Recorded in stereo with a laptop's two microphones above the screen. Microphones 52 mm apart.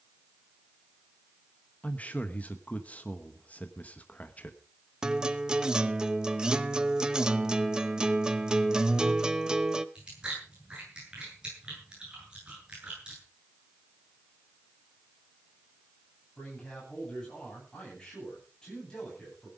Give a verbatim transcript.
"I'm sure he's a good soul," said Missus Cratchit. Spring cap holders are, I am sure, too delicate for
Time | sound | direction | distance
1.8 | a man speaking | 30° left (ahead or behind) | 0.9 m
5.0 | a guitar | 15° right (ahead or behind) | 1.0 m
9.9 | chewing | 20° right (ahead or behind) | 8.5 m
16.4 | a man speaking | 15° left (ahead or behind) | 8.5 m